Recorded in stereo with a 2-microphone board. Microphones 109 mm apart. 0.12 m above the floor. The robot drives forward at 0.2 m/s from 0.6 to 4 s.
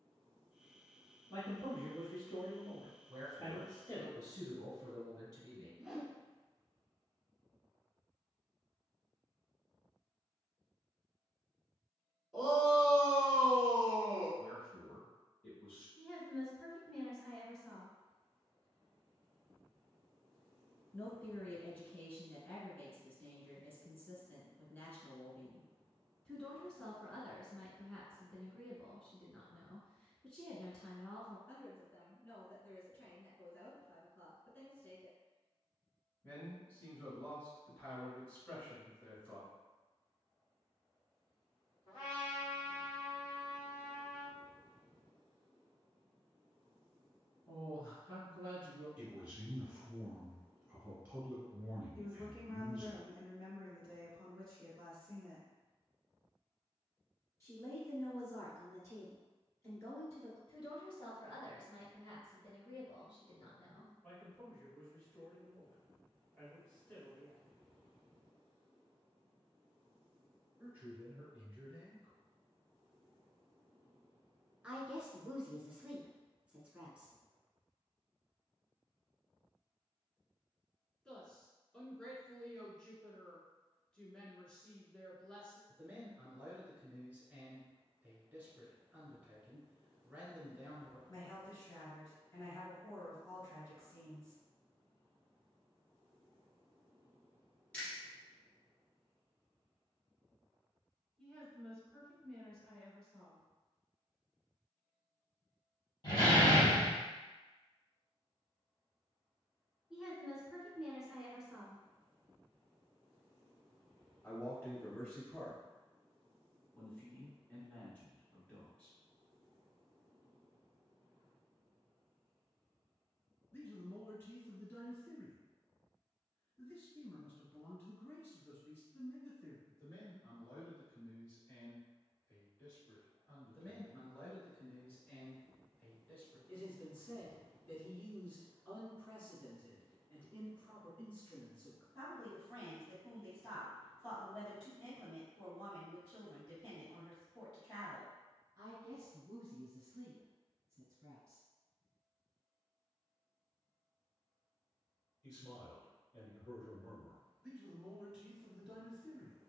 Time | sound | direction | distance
1.3 | a man speaking | 40° left (ahead or behind) | 1.4 m
3.1 | a man speaking | 25° right (ahead or behind) | 1.4 m
5.8 | a whoosh | 5° right (ahead or behind) | 0.7 m
12.3 | a shout | centre (ahead or behind) | 1.4 m
14.4 | a man speaking | 20° left (ahead or behind) | 1.1 m
16.0 | a woman speaking | 5° left (ahead or behind) | 1.3 m
20.9 | a woman speaking | 20° left (ahead or behind) | 1.1 m
26.2 | a woman speaking | 5° left (ahead or behind) | 1.1 m
31.5 | a woman speaking | 20° left (ahead or behind) | 1.3 m
36.2 | a man speaking | 20° left (ahead or behind) | 1.4 m
41.9 | a trumpet | 45° left (ahead or behind) | 1.5 m
47.5 | a man speaking | 25° left (ahead or behind) | 1.8 m
49.0 | a man speaking | 15° right (ahead or behind) | 1.6 m
52.0 | a woman speaking | 10° left (ahead or behind) | 1.4 m
57.4 | a woman speaking | 30° left (ahead or behind) | 1.6 m
60.5 | a woman speaking | 50° left (ahead or behind) | 1.6 m
64.0 | a man speaking | 25° left (ahead or behind) | 1.9 m
70.6 | a man speaking | 20° right (ahead or behind) | 1.0 m
74.6 | a woman speaking | 10° right (ahead or behind) | 1.1 m
81.0 | a woman speaking | 10° left (ahead or behind) | 1.2 m
85.7 | a man speaking | 15° right (ahead or behind) | 1.3 m
91.1 | a woman speaking | 40° left (ahead or behind) | 1.6 m
97.7 | chewing | 10° left (ahead or behind) | 1.8 m
101.2 | a woman speaking | 10° left (ahead or behind) | 1.1 m
106.0 | a door slam | 45° left (ahead or behind) | 1.9 m
109.9 | a woman speaking | 5° right (ahead or behind) | 1.4 m
114.2 | a man speaking | 25° left (ahead or behind) | 1.5 m
116.8 | a man speaking | 15° left (ahead or behind) | 1.4 m
123.5 | a man speaking | 25° left (ahead or behind) | 1.1 m
129.7 | a man speaking | 30° left (ahead or behind) | 1.8 m
133.5 | a man speaking | 20° left (ahead or behind) | 1.1 m
136.5 | a man speaking | 20° left (ahead or behind) | 1.6 m
141.9 | a woman speaking | 30° left (ahead or behind) | 2.0 m
148.6 | a woman speaking | 30° right (ahead or behind) | 1.3 m
155.2 | a man speaking | 40° left (ahead or behind) | 1.7 m
157.4 | a man speaking | 5° right (ahead or behind) | 1.6 m